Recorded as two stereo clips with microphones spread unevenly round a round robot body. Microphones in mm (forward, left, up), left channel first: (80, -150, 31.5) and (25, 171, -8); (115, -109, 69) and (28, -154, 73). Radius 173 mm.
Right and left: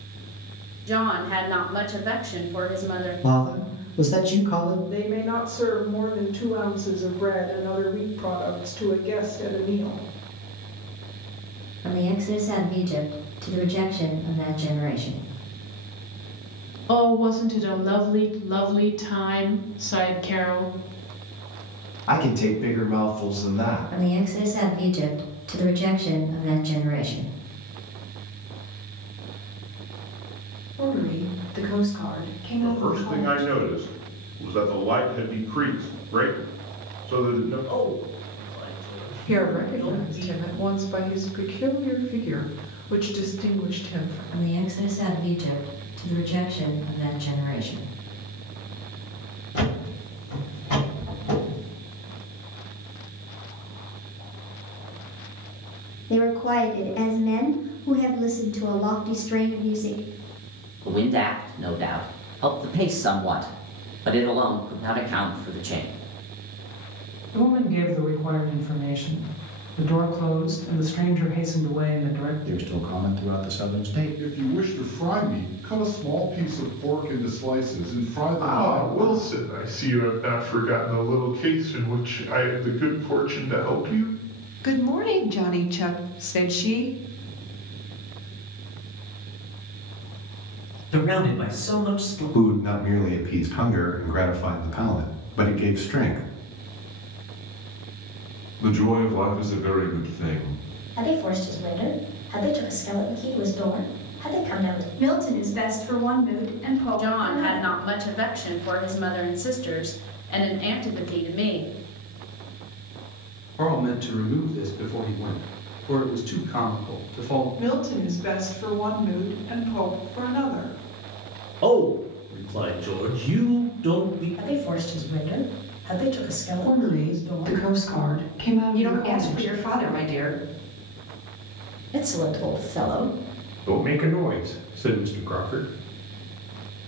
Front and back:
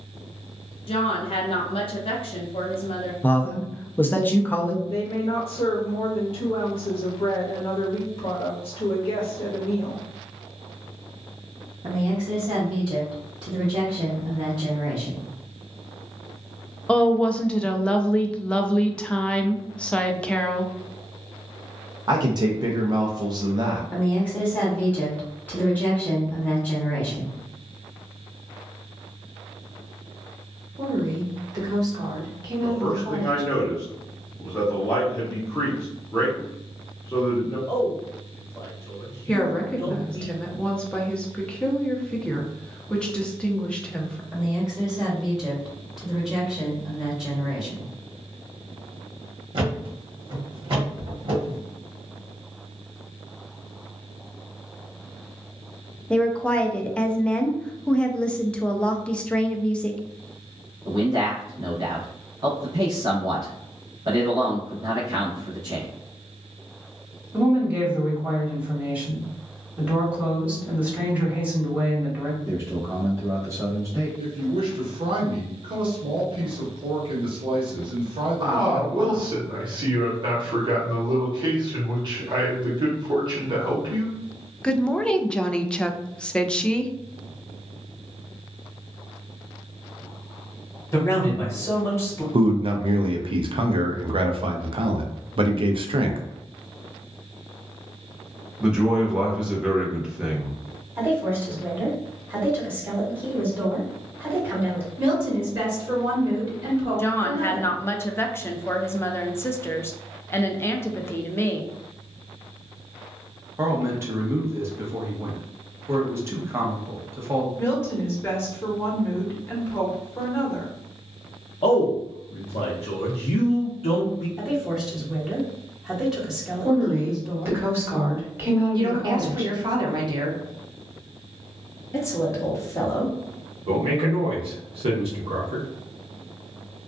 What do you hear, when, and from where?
0.9 s a woman speaking: 25° left, 0.5 m
3.2 s a man speaking: 20° right, 0.6 m
4.9 s a woman speaking: straight ahead, 0.8 m
11.8 s a woman speaking: 170° right, 0.7 m
16.9 s a woman speaking: 45° right, 0.6 m
22.1 s a man speaking: 100° right, 0.7 m
23.9 s a woman speaking: 85° left, 0.7 m
30.8 s a woman speaking: 100° right, 1.3 m
32.6 s a man speaking: 80° left, 0.6 m
37.7 s a man speaking: 35° right, 1.5 m
39.3 s a woman speaking: 45° right, 0.8 m
44.3 s a woman speaking: 70° right, 1.5 m
49.5 s a thud: 120° right, 1.2 m
56.1 s a woman speaking: 40° right, 0.6 m
60.9 s a man speaking: 150° left, 0.6 m
67.3 s a woman speaking: 75° right, 1.6 m
72.5 s a man speaking: 140° left, 0.5 m
74.2 s a man speaking: straight behind, 0.8 m
78.4 s a man speaking: 175° right, 0.9 m
84.6 s a woman speaking: 55° right, 0.5 m
90.9 s a man speaking: 35° right, 1.7 m
92.3 s a man speaking: 130° right, 0.5 m
98.6 s a man speaking: 70° right, 0.8 m
101.0 s a woman speaking: 85° right, 1.8 m
105.0 s a woman speaking: 85° right, 1.5 m
107.0 s a woman speaking: 40° right, 0.7 m
113.6 s a man speaking: 85° right, 1.1 m
117.6 s a woman speaking: 40° right, 1.4 m
121.6 s a man speaking: 35° left, 0.5 m
124.4 s a woman speaking: 65° right, 1.4 m
126.7 s a woman speaking: 85° right, 1.7 m
128.7 s a woman speaking: 105° right, 1.1 m
131.9 s a woman speaking: 45° left, 0.6 m
133.7 s a man speaking: straight behind, 0.6 m